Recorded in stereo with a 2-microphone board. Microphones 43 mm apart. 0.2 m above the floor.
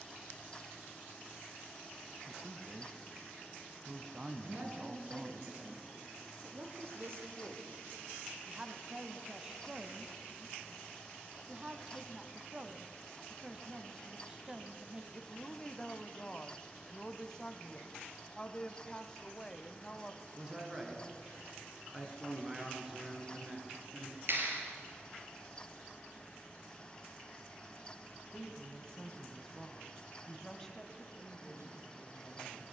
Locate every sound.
2.3 s a man speaking: 25° right (ahead or behind), 1.1 m
4.4 s a man speaking: 30° right (ahead or behind), 3.5 m
6.4 s a woman speaking: 65° right (ahead or behind), 3.5 m
8.4 s a woman speaking: 15° right (ahead or behind), 1.1 m
15.1 s a woman speaking: 15° left (ahead or behind), 1.0 m
20.3 s a man speaking: 15° right (ahead or behind), 4 m
24.3 s a clap: 55° right (ahead or behind), 3.5 m
28.3 s a woman speaking: 10° left (ahead or behind), 1.6 m
31.2 s a woman speaking: 75° right (ahead or behind), 7 m